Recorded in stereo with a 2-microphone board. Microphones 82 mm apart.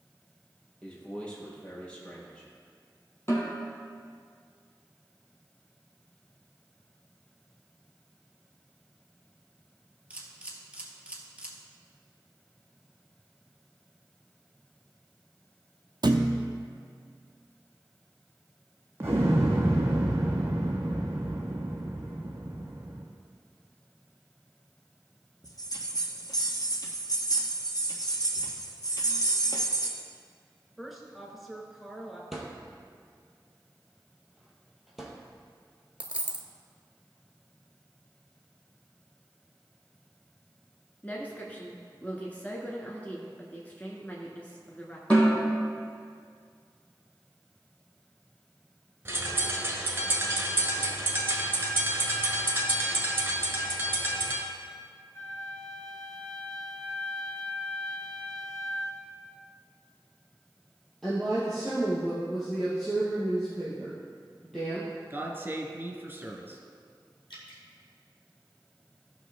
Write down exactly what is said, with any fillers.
His voice was very strange. First Officer Carl Apple. No description will give so good an idea of the extreme minuteness of the rat. And by the summer book was the Observer newspaper. Dan? God save me for service.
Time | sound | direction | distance
0.8 | a man speaking | 15° left (ahead or behind) | 3.5 m
3.3 | a snare drum | 35° left (ahead or behind) | 2.5 m
10.1 | a camera shutter | 15° right (ahead or behind) | 1.7 m
16.0 | a thud | 60° right (ahead or behind) | 0.7 m
19.0 | an explosion | 30° right (ahead or behind) | 1.6 m
25.4 | a bell | 50° left (ahead or behind) | 1.6 m
30.8 | a woman speaking | centre (ahead or behind) | 1.5 m
32.3 | a thud | centre (ahead or behind) | 1.6 m
36.0 | a dropped coin | 15° right (ahead or behind) | 0.8 m
41.0 | a woman speaking | 20° left (ahead or behind) | 1.3 m
45.1 | a snare drum | 15° left (ahead or behind) | 3.5 m
49.0 | a bird | 25° right (ahead or behind) | 1.4 m
55.1 | a flute | 40° left (ahead or behind) | 1.5 m
61.0 | a woman speaking | 5° left (ahead or behind) | 2.5 m
65.1 | a man speaking | 25° right (ahead or behind) | 1.3 m
67.3 | dripping | 70° left (ahead or behind) | 2 m